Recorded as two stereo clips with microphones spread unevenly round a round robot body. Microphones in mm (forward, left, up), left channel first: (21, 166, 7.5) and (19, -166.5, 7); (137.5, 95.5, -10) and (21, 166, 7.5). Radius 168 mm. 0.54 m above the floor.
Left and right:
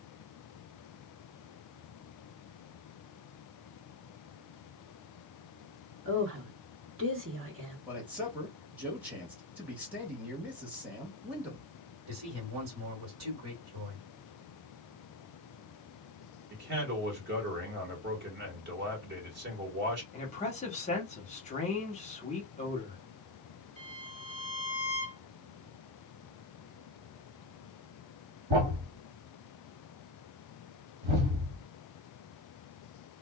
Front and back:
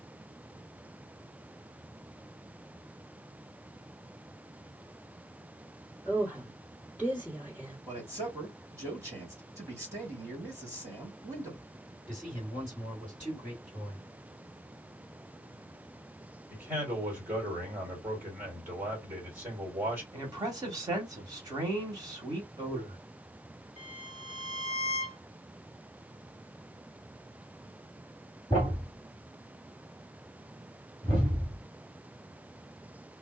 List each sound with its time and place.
6.0 s a woman speaking: 95° right, 1.5 m
7.9 s a man speaking: 165° right, 1.3 m
12.1 s a man speaking: 100° right, 1.7 m
16.5 s a man speaking: 135° right, 1.3 m
20.1 s a man speaking: 125° left, 1.1 m
23.8 s a violin: 25° right, 0.8 m
28.5 s a thud: 110° right, 1.4 m